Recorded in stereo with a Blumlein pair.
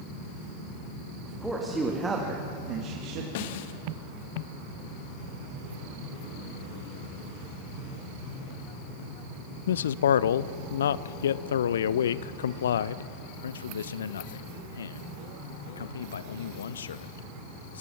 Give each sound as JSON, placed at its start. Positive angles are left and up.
{"t": 1.2, "sound": "a man speaking", "azimuth_deg": 0, "distance_m": 3.0}
{"t": 3.4, "sound": "a snare drum", "azimuth_deg": 50, "distance_m": 1.3}
{"t": 9.7, "sound": "a man speaking", "azimuth_deg": 65, "distance_m": 0.6}
{"t": 13.4, "sound": "a man speaking", "azimuth_deg": 65, "distance_m": 0.8}